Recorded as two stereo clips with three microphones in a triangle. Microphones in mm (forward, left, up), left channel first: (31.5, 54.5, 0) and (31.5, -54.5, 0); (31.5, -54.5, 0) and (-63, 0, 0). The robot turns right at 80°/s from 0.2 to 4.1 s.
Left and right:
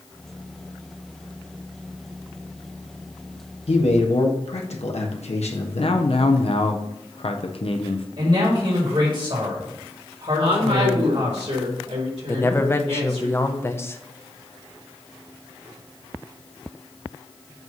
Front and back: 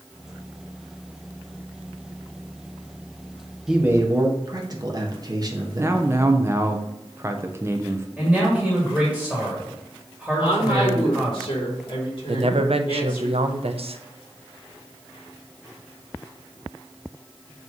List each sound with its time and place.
3.7 s a man speaking: 65° left, 1.2 m; by 6.0 s 100° left, 1.2 m
5.8 s a man speaking: 90° left, 0.8 m
8.2 s a man speaking: 120° right, 2.5 m
10.4 s a woman speaking: 75° right, 2.5 m
12.3 s a woman speaking: 155° left, 0.7 m